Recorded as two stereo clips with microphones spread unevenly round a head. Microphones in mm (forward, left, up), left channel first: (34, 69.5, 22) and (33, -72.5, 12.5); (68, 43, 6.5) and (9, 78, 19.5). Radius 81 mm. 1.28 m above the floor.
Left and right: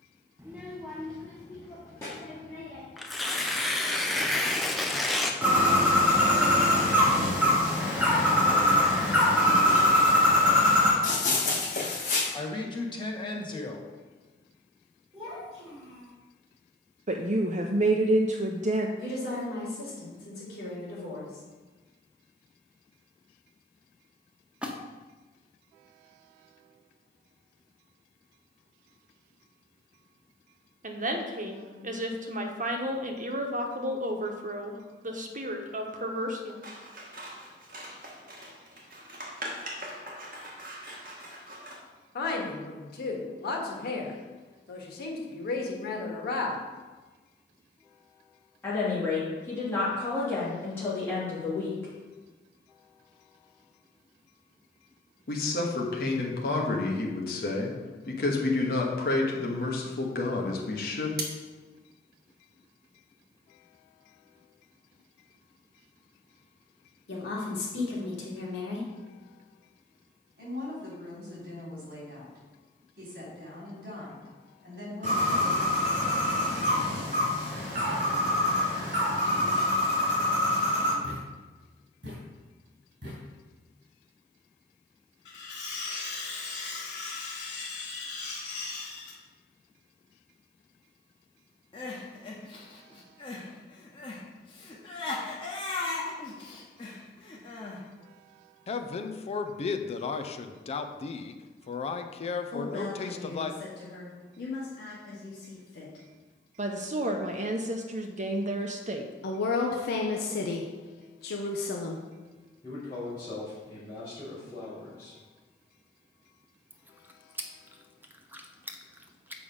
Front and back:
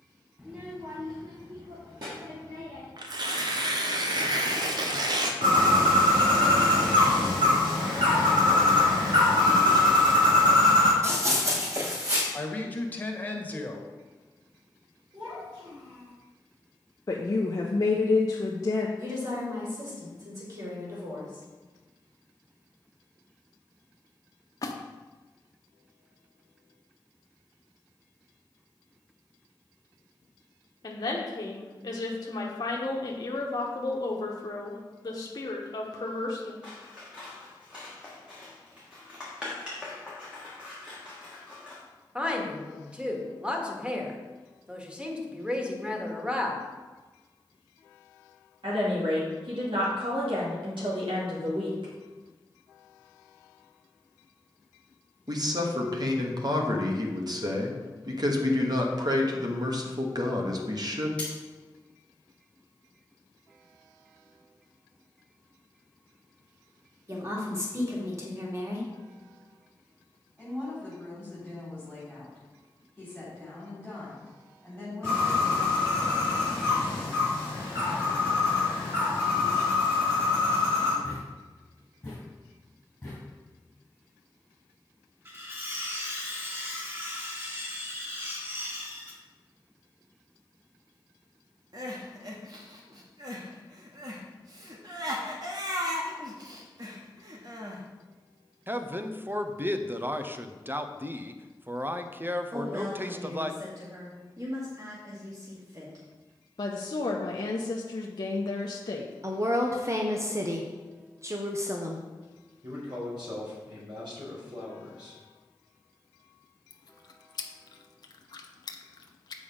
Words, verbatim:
No one, because we got to play it. I read you ten and zero. But you have made it into a den. You desire my assistance in securing a divorce. And then came, as if to my final and irrevocable overthrow, the spirit of perversity. Fine woman, too. Lots of hair, though she seems to be raising rather a row. At any rate, he did not call again until the end of the week. We suffer pain and poverty, he would say, because we do not pray to the merciful God as we should. You'll often speak of me to her, Mary. In one of the rooms a dinner was laid out. He sat down and dined, and then went Heaven forbid that I should doubt thee, for I care for oh, no taste of thy... said to her, you must act as you see fit. By the sword my ancestors gained their estate. A world-famous city, Jerusalem. He would call himself a master of flowers.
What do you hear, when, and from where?
0.4 s a child speaking: 155° right, 0.5 m; by 2.9 s 160° left, 1.9 m
3.0 s tearing paper: straight behind, 0.5 m
5.4 s a bird: 170° right, 1.3 m
11.0 s running footsteps: 120° left, 2.5 m; by 12.2 s 140° left, 3.5 m
12.3 s a woman speaking: 30° left, 1.6 m
15.1 s a child speaking: 145° right, 3.5 m
17.1 s a woman speaking: 65° right, 0.6 m
19.0 s a woman speaking: 125° left, 3.5 m
24.6 s a splash: 5° right, 0.9 m
30.8 s a woman speaking: 65° right, 1.1 m
36.6 s scissors: 130° right, 1.2 m
42.1 s a woman speaking: 75° left, 1.6 m
48.6 s a woman speaking: 165° left, 2.5 m
55.3 s a man speaking: 130° left, 1.3 m
61.2 s cutlery clinking: 115° right, 1.0 m
67.1 s a woman speaking: 105° left, 2.5 m
70.4 s a woman speaking: 125° right, 4 m
75.0 s a bird: 140° right, 4 m
81.0 s a thud: 120° right, 3 m
85.2 s cutlery clinking: 100° left, 3 m
91.7 s crying: 150° left, 1.1 m
98.7 s a man speaking: 90° left, 0.6 m
102.5 s a woman speaking: 110° left, 1.9 m
106.6 s a woman speaking: 55° right, 0.7 m
109.2 s a woman speaking: 95° left, 0.8 m
112.6 s a man speaking: 160° left, 3 m
116.7 s chewing: 15° right, 0.8 m